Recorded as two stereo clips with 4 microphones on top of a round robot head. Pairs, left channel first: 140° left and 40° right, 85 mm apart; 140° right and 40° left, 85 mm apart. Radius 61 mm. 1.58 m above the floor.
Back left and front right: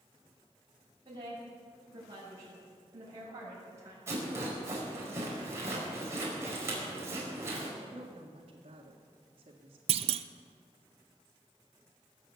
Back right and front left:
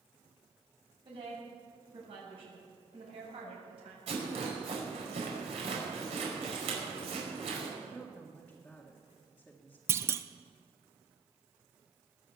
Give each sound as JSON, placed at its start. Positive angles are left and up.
{"t": 1.1, "sound": "a woman speaking", "azimuth_deg": 5, "distance_m": 8.5}
{"t": 4.1, "sound": "a rattle", "azimuth_deg": 20, "distance_m": 5.0}
{"t": 7.8, "sound": "a woman speaking", "azimuth_deg": -55, "distance_m": 1.7}
{"t": 9.9, "sound": "a clunk", "azimuth_deg": -25, "distance_m": 0.7}